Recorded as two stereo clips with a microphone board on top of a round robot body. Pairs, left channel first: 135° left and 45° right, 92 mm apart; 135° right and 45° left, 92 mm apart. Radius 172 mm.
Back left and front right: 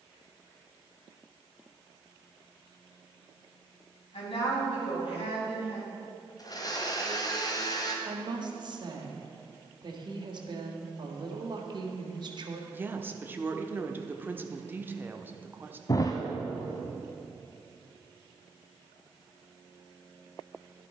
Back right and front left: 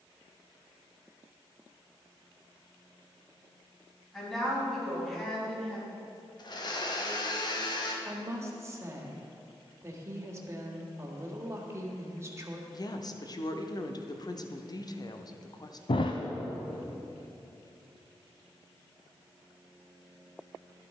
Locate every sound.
4.1 s a woman speaking: 140° left, 4.5 m
6.4 s a blender: 175° right, 1.6 m
8.1 s a woman speaking: 15° right, 1.7 m
12.7 s a woman speaking: 105° right, 1.1 m
15.9 s a thud: 170° right, 0.5 m